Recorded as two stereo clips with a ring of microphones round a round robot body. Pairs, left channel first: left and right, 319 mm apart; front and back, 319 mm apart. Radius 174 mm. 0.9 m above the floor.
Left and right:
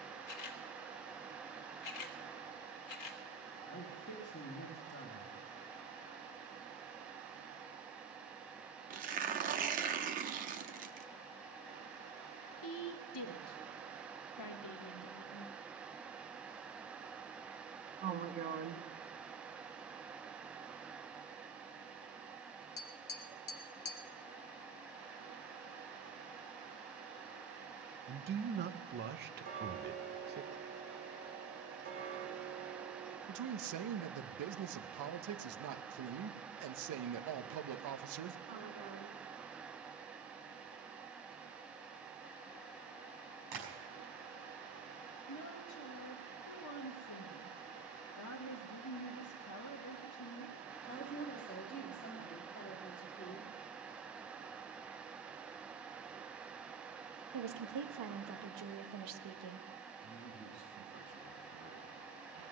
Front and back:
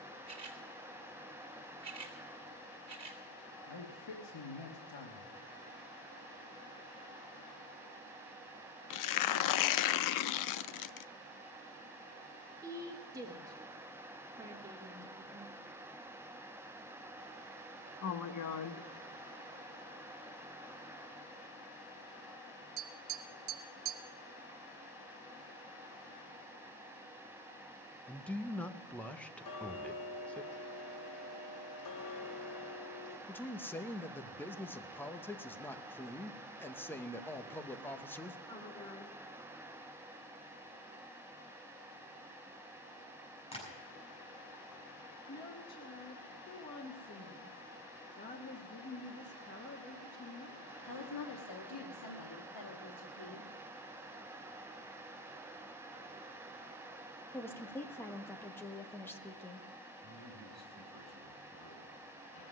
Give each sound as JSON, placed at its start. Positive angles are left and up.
{"t": 0.3, "sound": "a camera shutter", "azimuth_deg": 105, "distance_m": 1.5}
{"t": 3.7, "sound": "a man speaking", "azimuth_deg": 30, "distance_m": 1.3}
{"t": 8.9, "sound": "tearing paper", "azimuth_deg": -25, "distance_m": 0.5}
{"t": 12.6, "sound": "a woman speaking", "azimuth_deg": 100, "distance_m": 1.4}
{"t": 18.0, "sound": "a woman speaking", "azimuth_deg": -20, "distance_m": 1.0}
{"t": 22.8, "sound": "tapping", "azimuth_deg": 130, "distance_m": 1.3}
{"t": 28.1, "sound": "a man speaking", "azimuth_deg": -80, "distance_m": 0.7}
{"t": 29.4, "sound": "ticking", "azimuth_deg": -25, "distance_m": 2.5}
{"t": 33.3, "sound": "a man speaking", "azimuth_deg": -80, "distance_m": 0.9}
{"t": 38.5, "sound": "a woman speaking", "azimuth_deg": -75, "distance_m": 3.0}
{"t": 43.5, "sound": "tapping", "azimuth_deg": -75, "distance_m": 6.5}
{"t": 45.3, "sound": "a woman speaking", "azimuth_deg": 60, "distance_m": 1.0}
{"t": 50.8, "sound": "a woman speaking", "azimuth_deg": 15, "distance_m": 1.9}
{"t": 57.3, "sound": "a woman speaking", "azimuth_deg": -80, "distance_m": 1.4}
{"t": 60.0, "sound": "a man speaking", "azimuth_deg": -90, "distance_m": 7.0}